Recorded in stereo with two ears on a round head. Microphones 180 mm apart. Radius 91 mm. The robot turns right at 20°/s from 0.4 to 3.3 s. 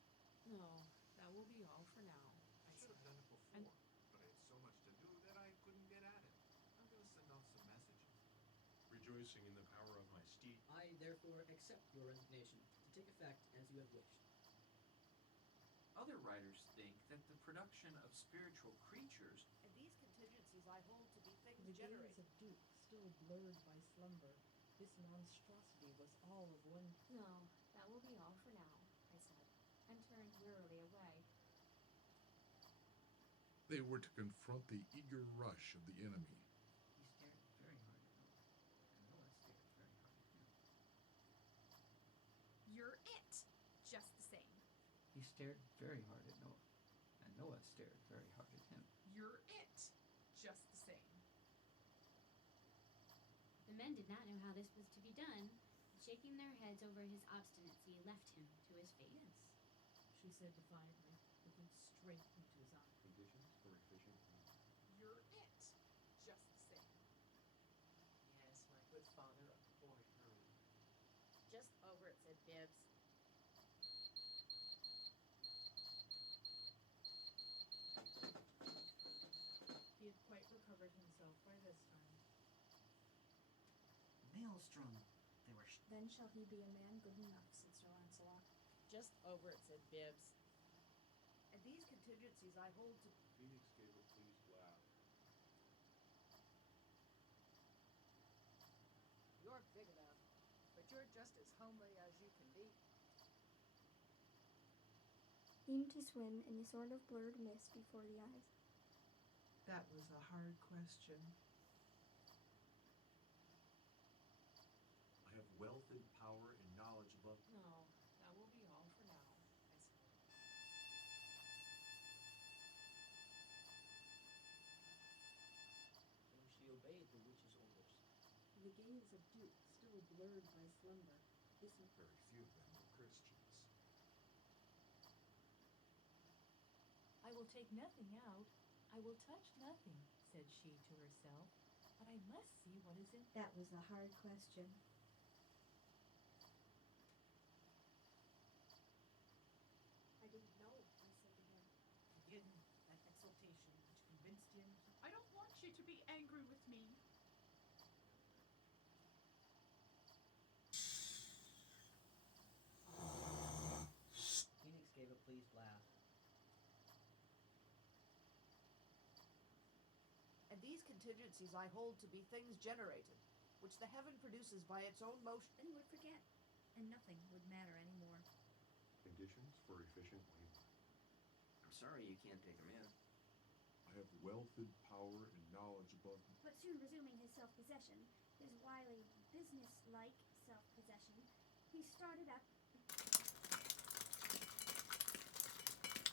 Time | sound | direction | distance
0.5 | a woman speaking | 35° left | 0.5 m
2.6 | a man speaking | 45° right (ahead or behind) | 1.5 m
8.9 | a man speaking | 75° left (ahead or behind) | 1.2 m
10.7 | a man speaking | 45° left (ahead or behind) | 1.0 m
15.9 | a man speaking | 70° right (ahead or behind) | 1.5 m
19.6 | a woman speaking | 30° right (ahead or behind) | 0.6 m
21.6 | a woman speaking | 35° right (ahead or behind) | 0.6 m
27.1 | a woman speaking | 20° right (ahead or behind) | 1.0 m
33.7 | a man speaking | 55° right (ahead or behind) | 0.5 m
37.0 | a man speaking | 70° right (ahead or behind) | 1.7 m
42.7 | a woman speaking | 65° left (ahead or behind) | 0.5 m
45.1 | a man speaking | 10° left (ahead or behind) | 0.8 m
49.0 | a woman speaking | 55° right (ahead or behind) | 1.1 m
53.6 | a woman speaking | 40° left (ahead or behind) | 0.8 m
59.1 | a woman speaking | 35° right (ahead or behind) | 0.8 m
63.0 | a man speaking | 40° right (ahead or behind) | 0.9 m
64.9 | a woman speaking | 20° left (ahead or behind) | 0.9 m
68.2 | a woman speaking | 15° right (ahead or behind) | 1.2 m
71.5 | a woman speaking | 5° right (ahead or behind) | 1.0 m
73.8 | an alarm clock | 70° right (ahead or behind) | 1.1 m
80.0 | a woman speaking | 35° left (ahead or behind) | 1.0 m
84.2 | a man speaking | 80° right | 2.0 m
85.9 | a woman speaking | 70° right (ahead or behind) | 1.4 m
88.9 | a woman speaking | 30° left (ahead or behind) | 0.5 m
91.5 | a woman speaking | 45° left (ahead or behind) | 0.7 m
93.2 | a man speaking | 30° right (ahead or behind) | 1.4 m
99.4 | a woman speaking | 15° right (ahead or behind) | 0.6 m
105.7 | a woman speaking | 10° left (ahead or behind) | 0.6 m
109.7 | a woman speaking | 65° right (ahead or behind) | 1.6 m
115.2 | a man speaking | 80° right | 1.8 m
117.5 | a woman speaking | 35° right (ahead or behind) | 1.7 m
120.3 | a violin | 35° left (ahead or behind) | 0.5 m
126.3 | a man speaking | 5° right (ahead or behind) | 1.3 m
128.6 | a woman speaking | 65° right (ahead or behind) | 1.7 m
132.0 | a man speaking | 20° right (ahead or behind) | 1.2 m
137.2 | a woman speaking | 10° left (ahead or behind) | 1.0 m
143.3 | a woman speaking | 35° right (ahead or behind) | 1.3 m
150.2 | a woman speaking | 25° right (ahead or behind) | 1.2 m
152.2 | a man speaking | 60° right (ahead or behind) | 1.4 m
155.0 | a woman speaking | 65° left (ahead or behind) | 0.8 m
160.7 | snoring | 25° left (ahead or behind) | 0.6 m
164.5 | a man speaking | 30° left (ahead or behind) | 1.0 m
170.5 | a woman speaking | 20° right (ahead or behind) | 0.8 m
175.6 | a woman speaking | 40° right (ahead or behind) | 0.9 m
179.0 | a man speaking | 10° left (ahead or behind) | 1.1 m
181.6 | a man speaking | 65° left (ahead or behind) | 1.0 m
183.9 | a man speaking | 20° left (ahead or behind) | 0.7 m
186.4 | a woman speaking | 45° right (ahead or behind) | 1.4 m
192.9 | dripping | 55° left (ahead or behind) | 0.5 m